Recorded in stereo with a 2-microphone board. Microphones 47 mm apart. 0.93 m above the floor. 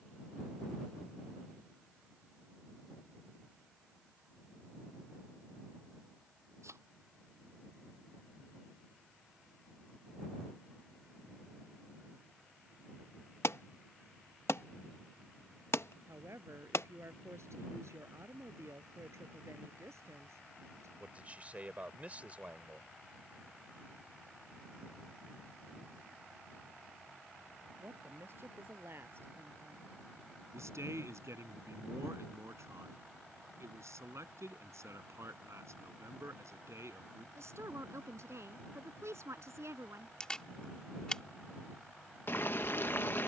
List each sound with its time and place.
6.6 s a thud: 80° right
13.4 s an alarm: 70° left (ahead or behind)
16.1 s a woman speaking: 75° right (ahead or behind)
21.0 s a man speaking: 30° right (ahead or behind)
27.8 s a woman speaking: 55° right (ahead or behind)
30.5 s a man speaking: 80° right
37.4 s a woman speaking: 75° right (ahead or behind)
40.2 s a camera shutter: 15° left (ahead or behind)
42.3 s boiling: 50° left (ahead or behind)